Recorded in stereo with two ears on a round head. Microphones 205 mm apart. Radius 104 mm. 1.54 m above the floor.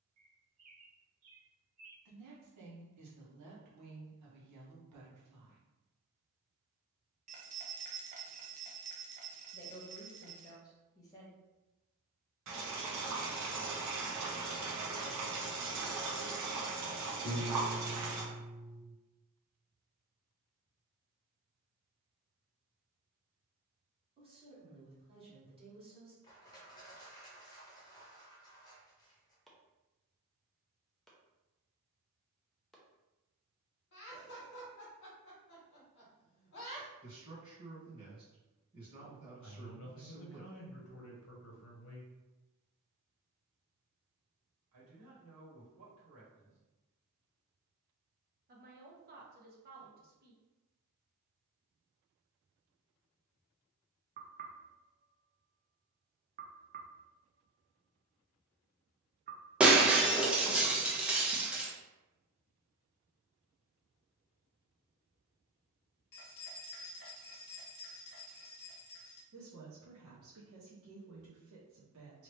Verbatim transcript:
The next thing is the left wing of a yellow butterfly. "They overeat themselves," he said. Oh, certainly, with pleasure. The day was so... The structure of the nest is not without a I know certain nothing of the facility. kind, retorted Perker firmly. I do not know with what correctness. Of my own thoughts it is folly to speak. This was, perhaps, because he gave way to fits of bad temper.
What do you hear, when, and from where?
0.2 s a bird: 35° right (ahead or behind), 0.9 m
2.0 s a woman speaking: 85° right, 1.4 m
7.3 s keys jangling: 35° right (ahead or behind), 0.6 m
9.5 s a woman speaking: 15° left (ahead or behind), 1.0 m
12.5 s boiling: 75° right (ahead or behind), 1.1 m
17.2 s a piano: 15° right (ahead or behind), 1.3 m
24.2 s a woman speaking: 25° right (ahead or behind), 1.4 m
26.2 s crushing: 15° left (ahead or behind), 0.8 m
29.5 s chopping: centre (ahead or behind), 0.7 m
33.9 s laughter: 60° left (ahead or behind), 1.2 m
37.0 s a man speaking: 20° right (ahead or behind), 2.0 m
39.4 s a man speaking: 65° left (ahead or behind), 0.8 m
44.7 s a man speaking: 80° right, 1.6 m
48.5 s a woman speaking: 45° right (ahead or behind), 1.0 m
54.2 s knocking: 40° right (ahead or behind), 0.5 m
59.6 s breaking glass: 5° right (ahead or behind), 0.7 m
66.1 s keys jangling: 65° left (ahead or behind), 1.0 m
69.3 s a woman speaking: 65° right (ahead or behind), 0.8 m